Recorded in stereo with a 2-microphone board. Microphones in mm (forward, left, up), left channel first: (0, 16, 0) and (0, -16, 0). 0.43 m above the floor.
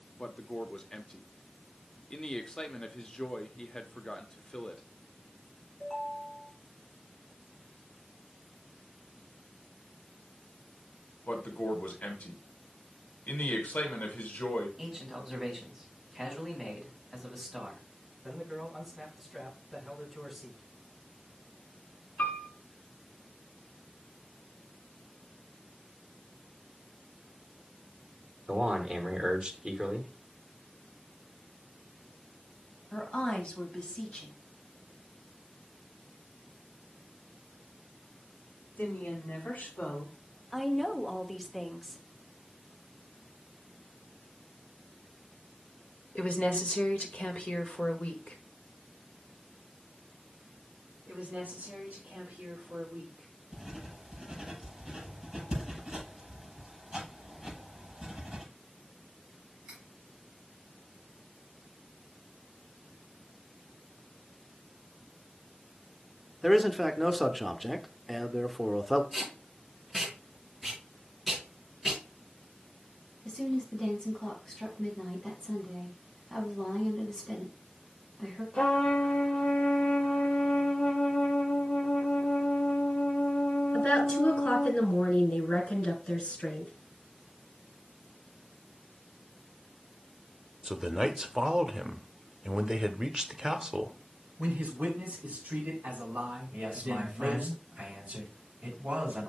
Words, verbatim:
but the gourd was empty. In the excitement of his joy, he had forgotten to fill it. But the gourd was empty. In the excitement of his joy... Ancient observations, casually made, as of a star. Then the girl unsnapped the strap that held her to her seat. Go on, Amory urged eagerly. Her eyes were beseeching. Simeon never spoke. I know all these things. It was necessary to camp here for a week. It was necessary to camp here for a week. There is, in fact, no such object, and therefore Othello... As soon as the dancing clock struck midnight that Sunday, I was lying under the spinet. I heard... About two o'clock in the morning, they reckoned up their strength. So the knights followed him, and when they had reached the castle... When his witness is treated as a lie... Yes, my friend, I answered, it was an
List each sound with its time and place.
0.2 s a man speaking: 25° left (ahead or behind), 0.9 m
5.8 s a ringtone: 25° left (ahead or behind), 2.5 m
11.3 s a man speaking: 65° left (ahead or behind), 2.5 m
14.8 s a man speaking: 5° right (ahead or behind), 3.5 m
18.2 s a man speaking: centre (ahead or behind), 3 m
22.2 s a piano: 85° left, 2.0 m
28.5 s a man speaking: 30° right (ahead or behind), 1.5 m
32.9 s a woman speaking: 40° left (ahead or behind), 2.5 m
38.8 s a woman speaking: 75° left (ahead or behind), 2.5 m
40.5 s a woman speaking: 10° left (ahead or behind), 1.1 m
46.1 s a woman speaking: 45° left (ahead or behind), 1.4 m
51.1 s a woman speaking: 45° right (ahead or behind), 3 m
53.5 s writing: 15° right (ahead or behind), 7 m
59.7 s cutlery clinking: 20° right (ahead or behind), 6 m
66.4 s a man speaking: 5° right (ahead or behind), 0.8 m
69.1 s tape being pulled: centre (ahead or behind), 5 m
73.2 s a woman speaking: 20° left (ahead or behind), 4 m
78.5 s a trumpet: 45° left (ahead or behind), 0.9 m
83.7 s a woman speaking: 50° left (ahead or behind), 2 m
90.7 s a man speaking: 25° right (ahead or behind), 0.9 m
94.4 s a man speaking: 55° right (ahead or behind), 2.5 m
96.5 s a man speaking: 40° right (ahead or behind), 4.5 m